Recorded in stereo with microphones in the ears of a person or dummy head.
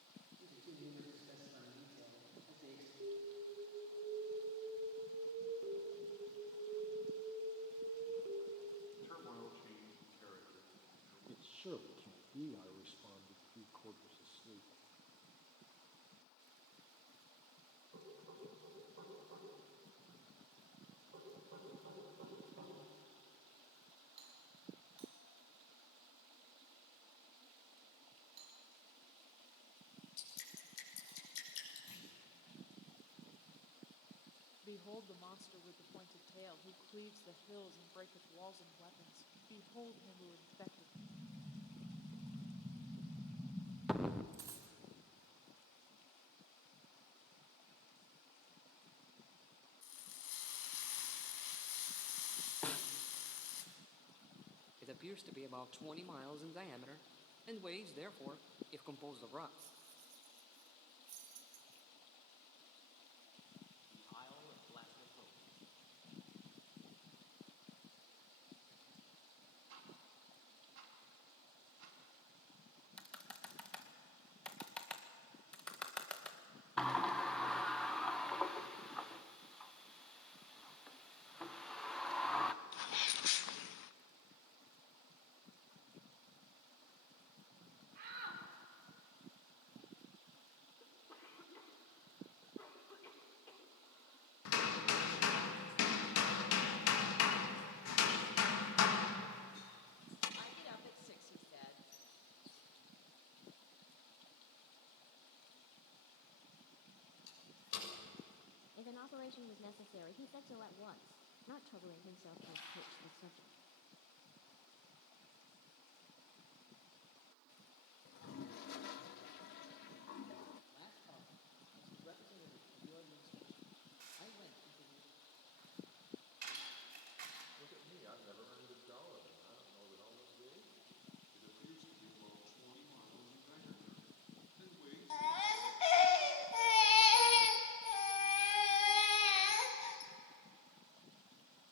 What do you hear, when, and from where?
0.4 s a man speaking: 40° right (ahead or behind), 4 m
3.0 s an alarm: 70° right (ahead or behind), 5 m
8.9 s a man speaking: 15° left (ahead or behind), 4 m
11.3 s a man speaking: centre (ahead or behind), 0.9 m
17.9 s knocking: 50° right (ahead or behind), 8.5 m
24.2 s a doorbell: 25° right (ahead or behind), 4.5 m
30.2 s dripping: 85° left, 5.5 m
31.9 s a clunk: 25° left (ahead or behind), 7.5 m
34.6 s a woman speaking: 25° left (ahead or behind), 0.9 m
41.0 s an explosion: 10° right (ahead or behind), 0.9 m
44.3 s a dropped coin: 15° right (ahead or behind), 2 m
49.8 s frying: 65° left (ahead or behind), 3.5 m
52.6 s a snare drum: 15° left (ahead or behind), 0.8 m
54.8 s a man speaking: 5° left (ahead or behind), 1.0 m
59.6 s keys jangling: 70° right (ahead or behind), 3 m
63.9 s a man speaking: 15° left (ahead or behind), 3 m
69.7 s ticking: 65° right (ahead or behind), 3 m
73.0 s typing on a keyboard: 15° left (ahead or behind), 1.9 m
76.8 s a sliding door: 5° right (ahead or behind), 0.8 m
82.7 s a sneeze: 60° left (ahead or behind), 0.8 m
88.0 s a shout: 45° right (ahead or behind), 4.5 m
90.8 s a cough: 5° left (ahead or behind), 4.5 m
94.5 s hammering: 80° left, 2.5 m
100.4 s a woman speaking: 70° left (ahead or behind), 2.0 m
101.9 s a squeak: 75° left (ahead or behind), 6.5 m
108.8 s a woman speaking: 65° left (ahead or behind), 0.6 m
112.4 s a splash: 35° left (ahead or behind), 8.5 m
118.0 s a toilet flushing: 55° left (ahead or behind), 0.5 m
120.7 s a man speaking: 35° left (ahead or behind), 1.7 m
124.0 s dishes clattering: 60° right (ahead or behind), 4.5 m
127.6 s a man speaking: 20° right (ahead or behind), 2 m
131.3 s a man speaking: 60° left (ahead or behind), 3 m
135.1 s a baby crying: 25° left (ahead or behind), 1.6 m
140.0 s a squeak: 75° left (ahead or behind), 5 m